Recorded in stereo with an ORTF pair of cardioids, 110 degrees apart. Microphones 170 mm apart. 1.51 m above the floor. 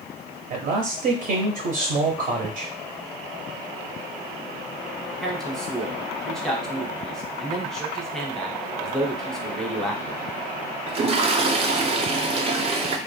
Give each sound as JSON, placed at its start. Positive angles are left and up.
{"t": 0.5, "sound": "a man speaking", "azimuth_deg": -45, "distance_m": 0.6}
{"t": 5.2, "sound": "a man speaking", "azimuth_deg": 5, "distance_m": 0.8}
{"t": 10.9, "sound": "a toilet flushing", "azimuth_deg": -35, "distance_m": 0.6}